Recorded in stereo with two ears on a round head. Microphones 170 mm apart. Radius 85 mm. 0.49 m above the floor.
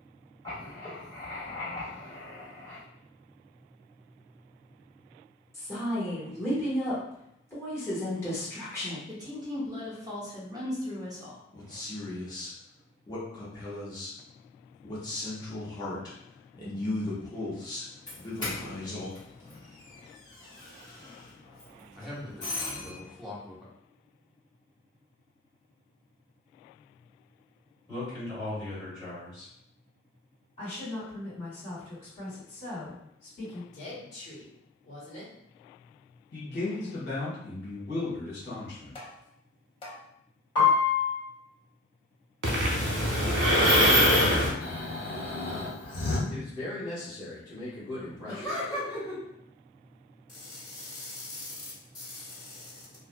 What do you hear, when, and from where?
0.4 s writing: 25° left (ahead or behind), 1.6 m
5.5 s a woman speaking: 15° left (ahead or behind), 1.2 m
9.1 s a woman speaking: 20° right (ahead or behind), 0.7 m
11.5 s a man speaking: 20° left (ahead or behind), 0.8 m
18.1 s a doorbell: 20° left (ahead or behind), 1.4 m
21.9 s a man speaking: 5° right (ahead or behind), 0.7 m
27.9 s a man speaking: 15° left (ahead or behind), 1.7 m
30.6 s a woman speaking: 30° left (ahead or behind), 1.8 m
33.7 s a woman speaking: 40° left (ahead or behind), 1.1 m
36.3 s a man speaking: 60° left (ahead or behind), 1.3 m
39.0 s tapping: 30° left (ahead or behind), 0.6 m
40.5 s a piano: 25° left (ahead or behind), 1.8 m
42.4 s breathing: 65° right (ahead or behind), 0.7 m
44.6 s snoring: 60° left (ahead or behind), 1.4 m
46.3 s a man speaking: 20° left (ahead or behind), 1.0 m
48.3 s laughter: 20° left (ahead or behind), 1.0 m
50.3 s crushing: 40° left (ahead or behind), 1.8 m